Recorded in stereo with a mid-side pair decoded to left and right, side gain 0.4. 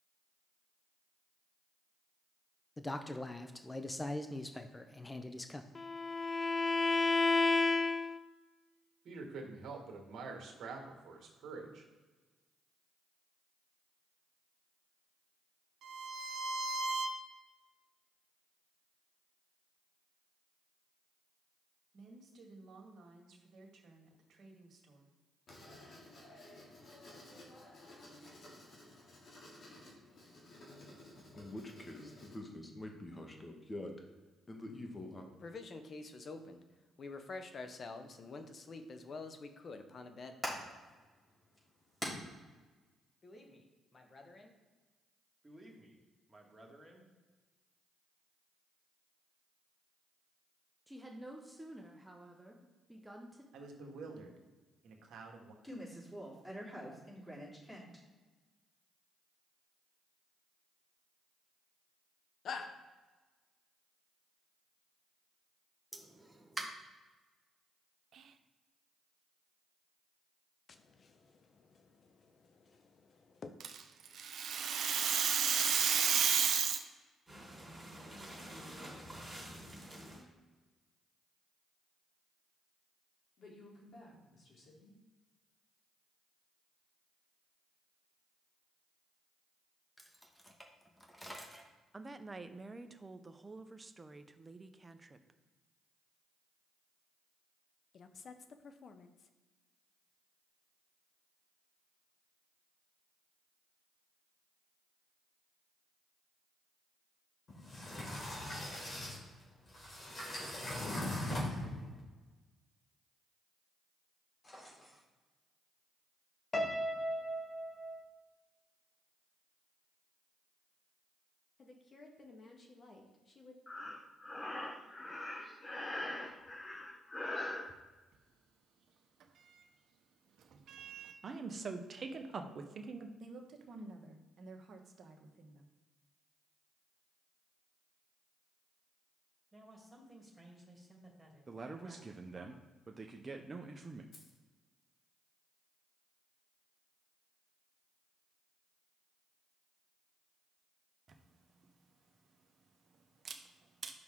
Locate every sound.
2.8 s a man speaking: 15° left, 0.6 m
5.8 s a violin: 35° left, 0.6 m
9.1 s a man speaking: 65° right, 1.9 m
15.8 s a violin: 70° right, 1.2 m
21.9 s a woman speaking: 60° right, 2.0 m
25.5 s writing: 55° left, 2.5 m
31.4 s a man speaking: 25° left, 1.3 m
35.3 s a man speaking: 50° left, 0.9 m
40.4 s hammering: 20° left, 4 m
43.2 s a man speaking: 35° left, 1.6 m
45.4 s a man speaking: 15° right, 2 m
50.9 s a woman speaking: 10° right, 1.0 m
53.5 s a man speaking: 65° right, 1.6 m
55.6 s a woman speaking: 10° left, 4 m
62.5 s a shout: 60° left, 1.1 m
65.9 s a pop: 10° right, 1.3 m
68.1 s whispering: 65° right, 0.7 m
70.7 s tapping: 50° left, 0.6 m
73.6 s a rattle: 60° right, 0.7 m
77.3 s breathing: 10° right, 3 m
83.4 s a woman speaking: 60° left, 3 m
90.0 s keys jangling: 10° left, 1.3 m
91.9 s a woman speaking: 20° right, 0.8 m
97.9 s a woman speaking: 55° left, 0.8 m
107.5 s a sliding door: 50° left, 3.5 m
114.4 s a drawer: 40° left, 3 m
116.5 s a piano: 35° left, 1.3 m
121.6 s a woman speaking: 40° left, 1.6 m
123.7 s breathing: 25° left, 0.9 m
128.1 s a sliding door: 70° right, 0.7 m
131.2 s a woman speaking: 45° right, 0.9 m
133.2 s a woman speaking: 55° right, 1.4 m
139.5 s a man speaking: 10° right, 3 m
141.5 s a man speaking: 30° right, 0.7 m
144.1 s keys jangling: 65° left, 1.3 m
151.1 s a camera shutter: 45° right, 0.9 m